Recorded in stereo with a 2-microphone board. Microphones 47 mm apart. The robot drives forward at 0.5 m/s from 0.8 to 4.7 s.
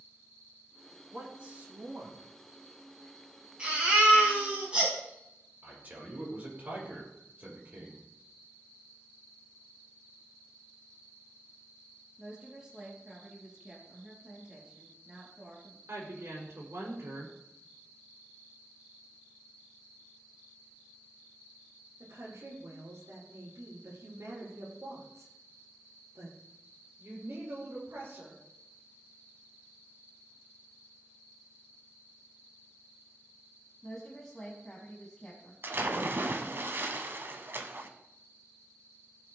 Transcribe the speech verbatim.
What's more? I tell you it was a tiger, said the king. Most of her slave property was kept on her plantation, not far from. I began to wonder. The country wells, that may be, but humanity applauds. But you need a little pressure. Most of her slave property was kept on.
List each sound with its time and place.
1.1 s a man speaking: 25° right (ahead or behind), 4 m; by 2.2 s 30° right (ahead or behind), 3.5 m
3.6 s a baby crying: 20° right (ahead or behind), 6 m; by 5.0 s 25° right (ahead or behind), 5.5 m
5.6 s a man speaking: 35° right (ahead or behind), 5.5 m
12.2 s a woman speaking: 20° right (ahead or behind), 4 m
15.9 s a woman speaking: 65° right (ahead or behind), 4 m
22.0 s a woman speaking: 75° right (ahead or behind), 5 m
27.0 s a woman speaking: 50° right (ahead or behind), 5.5 m
33.8 s a woman speaking: 10° left (ahead or behind), 2.0 m
35.6 s a splash: 50° right (ahead or behind), 1.2 m